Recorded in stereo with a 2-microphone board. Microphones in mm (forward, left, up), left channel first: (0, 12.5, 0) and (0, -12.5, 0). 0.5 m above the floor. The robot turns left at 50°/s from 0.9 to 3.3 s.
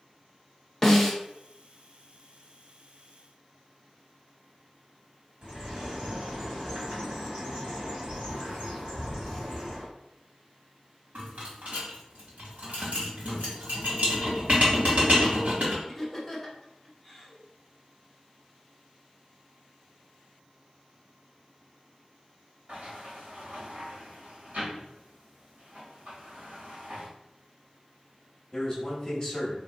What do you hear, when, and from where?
0.8 s a snare drum: 15° left (ahead or behind), 0.7 m; by 1.2 s 5° left (ahead or behind), 0.7 m
5.4 s a bird: 50° right (ahead or behind), 1.7 m
11.2 s a rattle: 85° right, 1.3 m
15.9 s laughter: 15° left (ahead or behind), 1.0 m
22.7 s a sliding door: 60° right (ahead or behind), 1.4 m
28.5 s a man speaking: 15° left (ahead or behind), 1.3 m